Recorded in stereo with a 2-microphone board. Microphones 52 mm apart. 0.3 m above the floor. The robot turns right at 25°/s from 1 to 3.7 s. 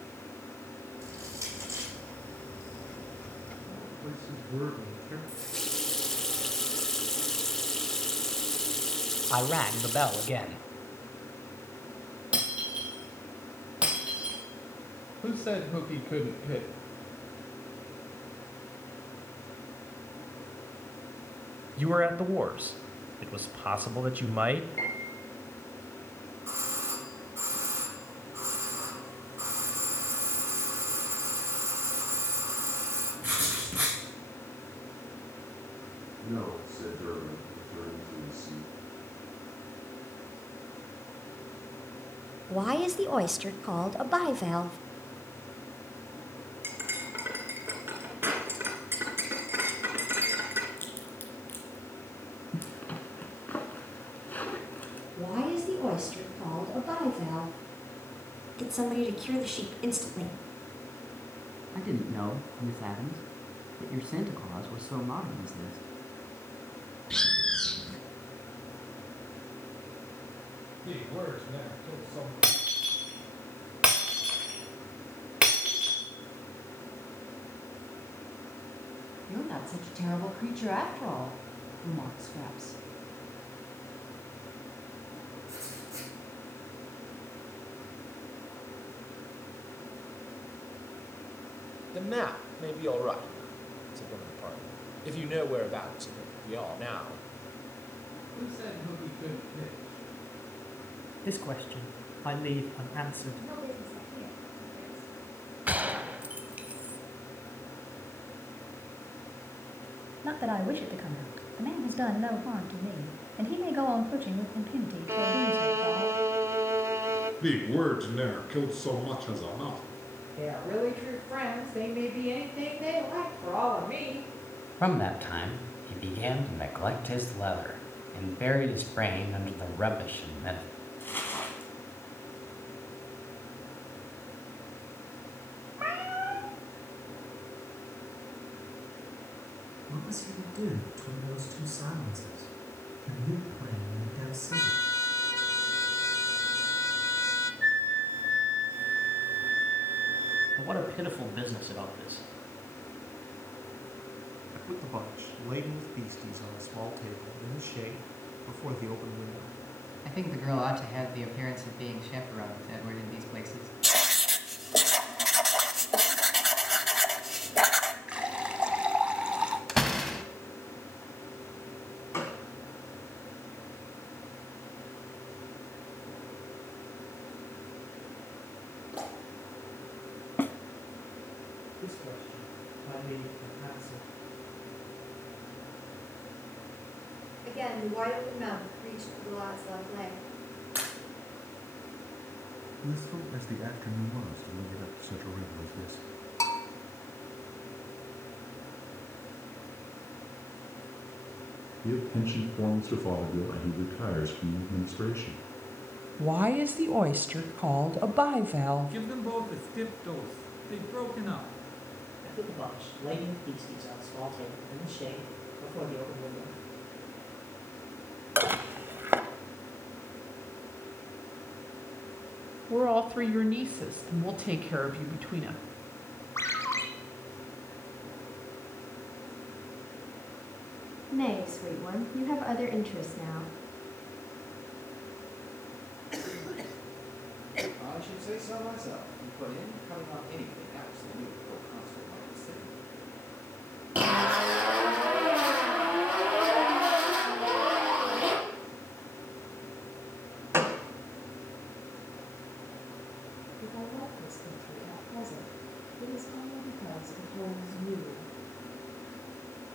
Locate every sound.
1.0 s crushing: 80° right, 8 m; by 1.9 s 60° right (ahead or behind), 8 m
3.7 s a man speaking: 55° right (ahead or behind), 4.5 m
5.3 s a running tap: 10° left (ahead or behind), 0.6 m
9.3 s a man speaking: 25° left (ahead or behind), 1.1 m
12.3 s breaking glass: 20° right (ahead or behind), 4 m
15.2 s a man speaking: 30° left (ahead or behind), 1.3 m
21.8 s a man speaking: 35° right (ahead or behind), 1.1 m
24.8 s a piano: 70° left (ahead or behind), 3.5 m
26.5 s a doorbell: 60° right (ahead or behind), 3 m
33.2 s writing: 35° right (ahead or behind), 7 m
36.2 s a man speaking: 70° right (ahead or behind), 4 m
42.5 s a woman speaking: 5° right (ahead or behind), 1.0 m
46.6 s cutlery clinking: 50° right (ahead or behind), 2.5 m
50.8 s a crack: 40° left (ahead or behind), 2.5 m
52.5 s a zipper: 35° left (ahead or behind), 1.7 m
55.2 s a woman speaking: 15° right (ahead or behind), 6 m
58.6 s a woman speaking: 5° right (ahead or behind), 3.5 m
61.7 s a man speaking: 20° right (ahead or behind), 2.5 m
67.1 s a bird: 10° left (ahead or behind), 0.7 m
70.8 s a man speaking: 25° right (ahead or behind), 8 m
72.4 s breaking glass: 20° right (ahead or behind), 8 m
79.3 s a woman speaking: 10° left (ahead or behind), 2.0 m
85.5 s writing: 80° right, 6.5 m
91.9 s a man speaking: 5° left (ahead or behind), 1.4 m
98.4 s a man speaking: 25° right (ahead or behind), 4.5 m
101.2 s a man speaking: 40° left (ahead or behind), 1.9 m
103.4 s a woman speaking: 65° right (ahead or behind), 3 m
105.7 s a gunshot: 30° right (ahead or behind), 0.9 m
110.2 s a woman speaking: 40° right (ahead or behind), 1.8 m
115.1 s a violin: 65° right (ahead or behind), 0.6 m
117.4 s a man speaking: 10° left (ahead or behind), 3.5 m
120.4 s a woman speaking: 25° right (ahead or behind), 7 m
124.8 s a man speaking: 40° left (ahead or behind), 2 m
131.0 s crumpling: 40° left (ahead or behind), 2.5 m
135.8 s a cat meowing: 50° right (ahead or behind), 3 m
139.9 s a man speaking: 70° right (ahead or behind), 4.5 m
144.5 s a trumpet: 75° left (ahead or behind), 0.7 m
147.6 s a flute: 15° right (ahead or behind), 4.5 m
150.6 s a man speaking: 35° right (ahead or behind), 2 m
154.6 s a man speaking: 55° right (ahead or behind), 2 m
160.1 s a man speaking: 10° right (ahead or behind), 2.5 m
163.8 s writing: 5° right (ahead or behind), 0.8 m
168.1 s a running tap: 20° right (ahead or behind), 1.2 m
169.7 s a door slam: 5° left (ahead or behind), 1.5 m
172.1 s a gunshot: 55° left (ahead or behind), 2.5 m
178.9 s a pop: 25° right (ahead or behind), 8 m
180.4 s a snare drum: 40° left (ahead or behind), 0.6 m
181.8 s a man speaking: 50° left (ahead or behind), 5 m
187.4 s a woman speaking: 5° right (ahead or behind), 7 m
190.8 s a pop: 35° right (ahead or behind), 7 m
192.8 s a man speaking: 50° right (ahead or behind), 1.7 m
196.4 s a bell: 80° left, 1.2 m
201.8 s a man speaking: 60° left (ahead or behind), 3 m
206.2 s a woman speaking: 40° right (ahead or behind), 1.1 m
208.9 s a man speaking: centre (ahead or behind), 3 m
212.2 s a man speaking: 10° right (ahead or behind), 7 m
218.4 s dishes clattering: 45° right (ahead or behind), 0.8 m
222.7 s a woman speaking: 25° right (ahead or behind), 1.4 m
226.4 s a ringtone: 70° left (ahead or behind), 1.5 m
231.1 s a woman speaking: 15° left (ahead or behind), 3 m
236.1 s a cough: centre (ahead or behind), 1.9 m
237.8 s a man speaking: 10° right (ahead or behind), 6.5 m
243.9 s a zipper: 30° right (ahead or behind), 7.5 m
250.5 s a gunshot: 55° right (ahead or behind), 2 m
253.6 s a woman speaking: 75° left (ahead or behind), 3.5 m